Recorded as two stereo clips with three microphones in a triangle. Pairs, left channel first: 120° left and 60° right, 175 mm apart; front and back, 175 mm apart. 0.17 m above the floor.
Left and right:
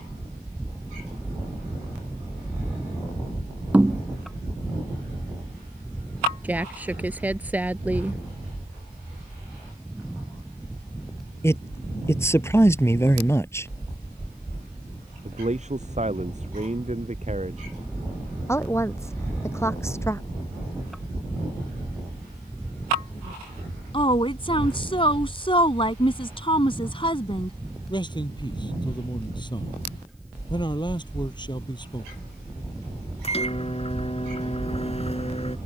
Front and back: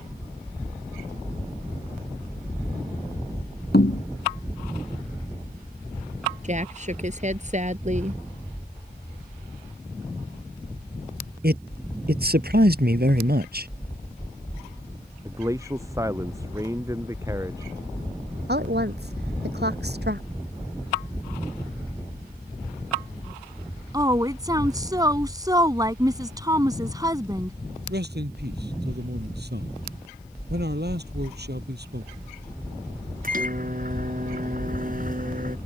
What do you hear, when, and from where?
3.7 s knocking: 20° left
6.4 s a woman speaking: 140° right
11.4 s a man speaking: 165° right
15.2 s a man speaking: 110° right
18.5 s a woman speaking: 165° right
23.9 s a woman speaking: 135° left
27.9 s a man speaking: 175° right
33.2 s a microwave: 165° left